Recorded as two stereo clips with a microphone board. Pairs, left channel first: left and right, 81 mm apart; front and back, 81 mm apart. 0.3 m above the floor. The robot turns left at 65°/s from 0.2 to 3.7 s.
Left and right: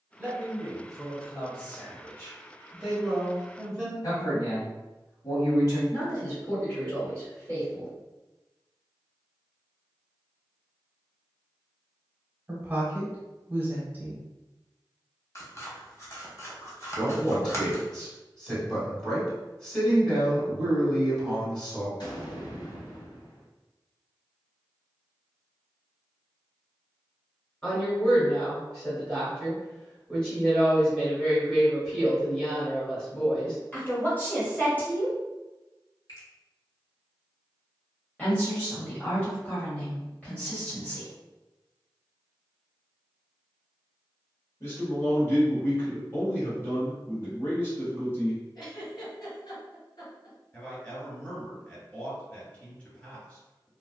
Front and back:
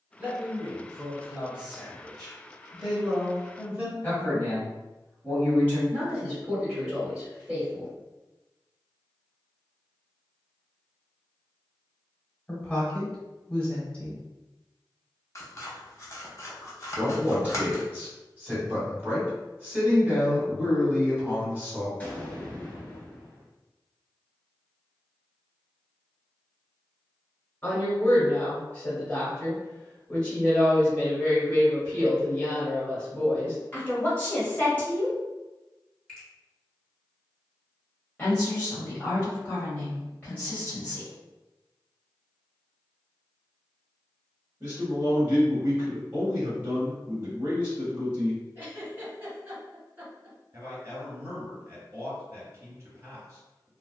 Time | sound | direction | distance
0.2 | a man speaking | 140° right | 1.2 m
2.7 | a woman speaking | 145° right | 0.9 m
4.0 | a man speaking | 65° left | 1.4 m
5.9 | a man speaking | 110° left | 1.7 m
12.5 | a woman speaking | 60° right | 1.0 m
15.3 | scissors | 45° left | 0.7 m
16.9 | a man speaking | 160° left | 1.6 m
22.0 | an explosion | 70° left | 0.9 m
27.6 | a woman speaking | 20° left | 1.0 m
33.7 | a woman speaking | 45° left | 1.5 m
36.1 | a finger snap | 80° left | 1.9 m
38.2 | a woman speaking | 40° left | 1.4 m
44.6 | a man speaking | 125° left | 1.3 m
48.5 | a giggle | 115° left | 1.5 m
50.5 | a man speaking | 155° left | 1.9 m